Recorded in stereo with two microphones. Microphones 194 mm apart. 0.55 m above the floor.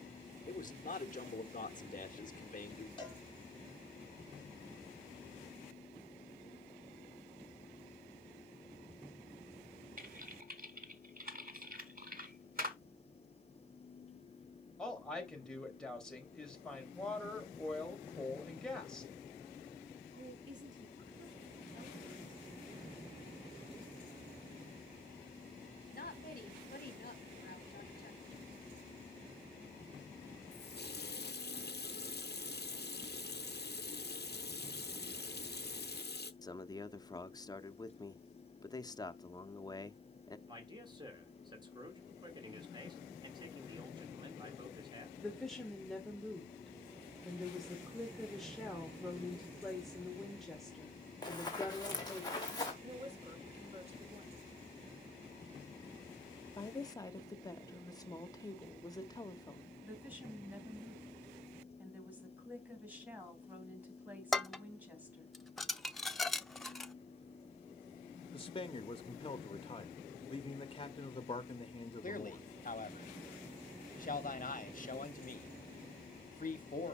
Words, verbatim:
It was not a jumble of dots and dashes conveying to All I can do at dowsing is find water, oil, coal, and gas. Well, isn't he perfect? Not pity, but enough around Johnny. Some of the other frogs started with me, but they stopped along the way. And my dear sir, said Scrooge, quickening his pace and taking the old gentleman by both his hands. The fisherman never moved, and there was the click of a shell thrown into place in the Winchester, and the guttural paper. And a whisper converged at once. By the side of the bed on a small table was a telephone. The fisherman never moved, and there was the click of a shell thrown into place in the Winchester. The Spaniard was compelled to retire, leaving the captain of the bark in the hands of Clearly, the Lord. However, shall thine eyes show unto me free for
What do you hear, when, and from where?
0.5 s a man speaking: 40° left (ahead or behind), 1.1 m
3.0 s a cowbell: 25° left (ahead or behind), 3 m
10.0 s typing on a keyboard: 50° right (ahead or behind), 1.0 m
14.8 s a woman speaking: 5° left (ahead or behind), 3 m
20.1 s a woman speaking: 70° right (ahead or behind), 5 m
25.9 s a woman speaking: 50° left (ahead or behind), 2 m
30.5 s a running tap: 60° left (ahead or behind), 0.8 m
36.4 s a man speaking: 20° left (ahead or behind), 0.6 m
40.5 s a man speaking: 25° right (ahead or behind), 1.7 m
45.2 s a woman speaking: centre (ahead or behind), 1.7 m
51.2 s running footsteps: 20° left (ahead or behind), 2 m
52.8 s a woman speaking: 35° right (ahead or behind), 2 m
56.6 s a woman speaking: 20° left (ahead or behind), 0.9 m
59.8 s a woman speaking: 10° right (ahead or behind), 3 m
64.3 s dishes clattering: centre (ahead or behind), 0.6 m
68.3 s a man speaking: 25° left (ahead or behind), 0.7 m
72.0 s a man speaking: 45° left (ahead or behind), 1.1 m